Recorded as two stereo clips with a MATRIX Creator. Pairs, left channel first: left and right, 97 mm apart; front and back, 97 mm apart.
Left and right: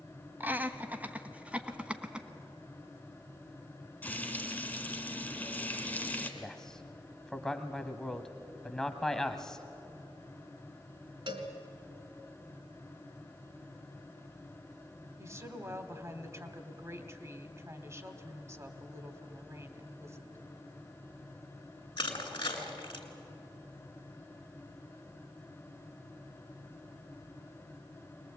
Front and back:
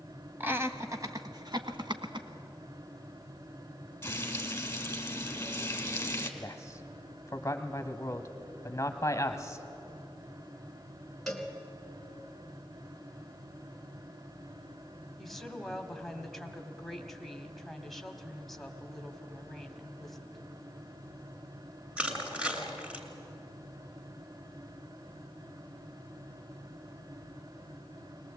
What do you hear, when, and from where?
0.4 s laughter: 135° right, 1.0 m; by 2.3 s 170° right, 1.7 m
4.0 s frying: 40° left, 1.8 m
6.4 s a man speaking: 10° left, 1.2 m
11.3 s a cowbell: 85° right, 1.9 m
15.2 s a woman speaking: 85° right, 1.3 m
22.0 s crushing: 105° left, 3 m